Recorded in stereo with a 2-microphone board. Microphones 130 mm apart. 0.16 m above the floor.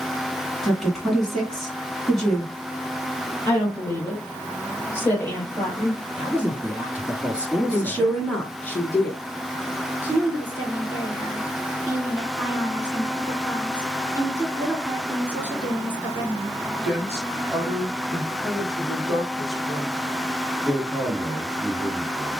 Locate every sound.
0.6 s a woman speaking: 5° left (ahead or behind), 1.7 m
3.5 s a woman speaking: 20° left (ahead or behind), 2.5 m
6.2 s a woman speaking: 10° right (ahead or behind), 3 m
7.7 s a woman speaking: 15° left (ahead or behind), 1.5 m
10.0 s a woman speaking: 15° right (ahead or behind), 2 m
16.8 s a woman speaking: centre (ahead or behind), 3 m
20.6 s a man speaking: 20° right (ahead or behind), 2.5 m